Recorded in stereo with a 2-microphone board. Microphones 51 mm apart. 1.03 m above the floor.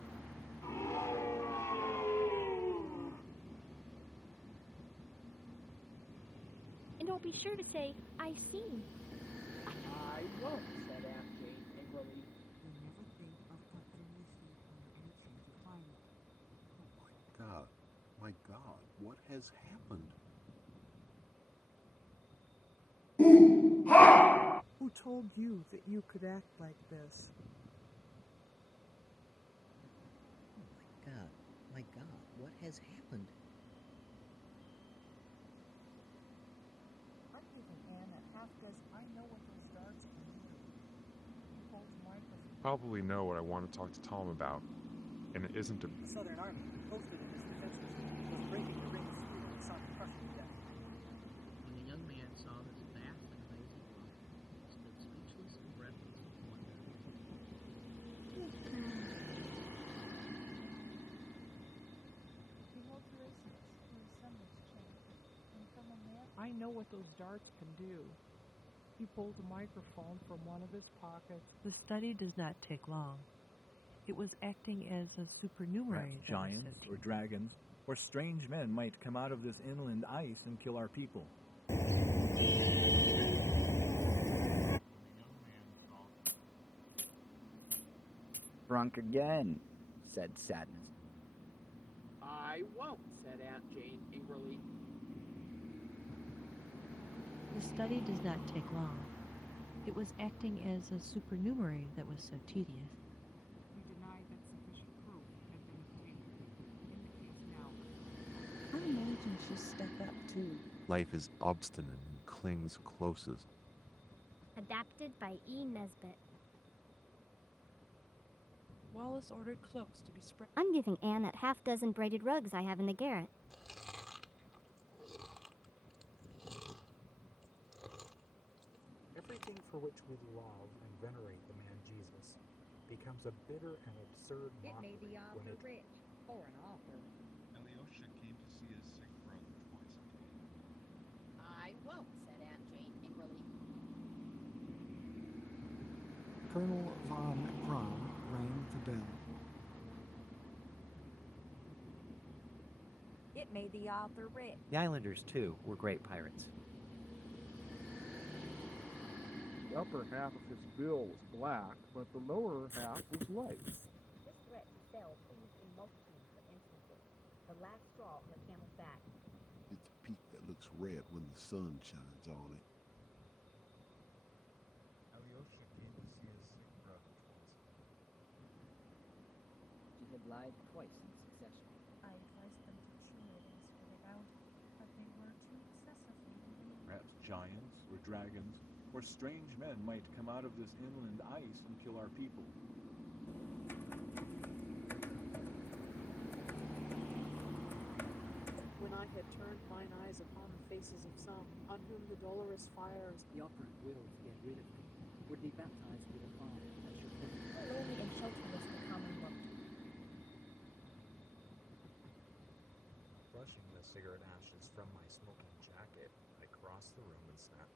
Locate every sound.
0.6 s a scream: 80° left; by 3.2 s 45° left (ahead or behind)
7.0 s a woman speaking: 25° right (ahead or behind)
9.8 s a woman speaking: 70° left (ahead or behind)
12.6 s a woman speaking: 65° right (ahead or behind)
16.8 s a man speaking: 55° right (ahead or behind)
23.2 s a shout: 25° left (ahead or behind)
24.8 s a woman speaking: 60° left (ahead or behind)
30.6 s a man speaking: 5° right (ahead or behind)
37.3 s a woman speaking: 70° left (ahead or behind)
38.9 s a woman speaking: 70° left (ahead or behind)
42.6 s a man speaking: 15° left (ahead or behind)
46.0 s a man speaking: 60° right (ahead or behind)
51.6 s a man speaking: 20° right (ahead or behind)
58.3 s a child speaking: 10° right (ahead or behind)
62.7 s a woman speaking: 10° right (ahead or behind)
66.4 s a woman speaking: 30° left (ahead or behind)
71.6 s a woman speaking: 35° left (ahead or behind)
75.9 s a man speaking: 50° left (ahead or behind)
81.7 s a car horn: 70° left (ahead or behind)
84.9 s a man speaking: 30° left (ahead or behind)
86.2 s a dropped coin: 30° right (ahead or behind)
88.7 s a man speaking: 40° right (ahead or behind)
92.2 s a woman speaking: 40° right (ahead or behind)
97.5 s a woman speaking: 20° right (ahead or behind)
103.7 s a woman speaking: 40° left (ahead or behind)
108.7 s a woman speaking: 85° left
110.9 s a man speaking: 5° right (ahead or behind)
114.6 s a woman speaking: 35° right (ahead or behind)
118.9 s a woman speaking: centre (ahead or behind)
120.6 s a woman speaking: 40° right (ahead or behind)
123.5 s chewing: 5° right (ahead or behind)
129.2 s a man speaking: 75° left (ahead or behind)
134.6 s a woman speaking: 30° right (ahead or behind)
137.5 s a man speaking: 15° right (ahead or behind)
141.4 s a woman speaking: 5° right (ahead or behind)
146.5 s a man speaking: centre (ahead or behind)
153.3 s a woman speaking: 40° left (ahead or behind)
154.7 s a man speaking: 45° right (ahead or behind)
159.6 s a man speaking: 50° right (ahead or behind)
162.7 s tape being pulled: 40° right (ahead or behind)
164.2 s a woman speaking: 25° left (ahead or behind)
169.7 s a man speaking: 5° left (ahead or behind)
175.1 s a man speaking: 75° right (ahead or behind)
180.0 s a man speaking: 35° left (ahead or behind)
182.0 s a woman speaking: 60° left (ahead or behind)
186.9 s a man speaking: 85° right
193.3 s typing on a keyboard: 50° left (ahead or behind)
198.8 s a woman speaking: 60° left (ahead or behind)
203.3 s a man speaking: 40° right (ahead or behind)
207.5 s a woman speaking: 50° left (ahead or behind)
213.3 s a man speaking: 85° right